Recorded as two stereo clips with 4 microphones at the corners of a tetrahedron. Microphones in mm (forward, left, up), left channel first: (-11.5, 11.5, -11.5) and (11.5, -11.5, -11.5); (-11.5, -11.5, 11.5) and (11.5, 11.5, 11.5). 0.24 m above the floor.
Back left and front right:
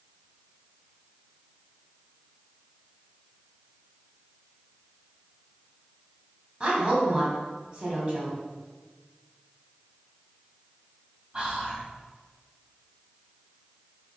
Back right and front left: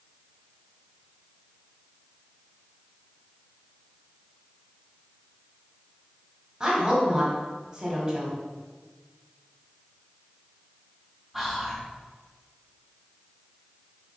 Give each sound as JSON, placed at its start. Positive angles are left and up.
{"t": 6.6, "sound": "a woman speaking", "azimuth_deg": -5, "distance_m": 1.2}
{"t": 11.3, "sound": "whispering", "azimuth_deg": -35, "distance_m": 1.1}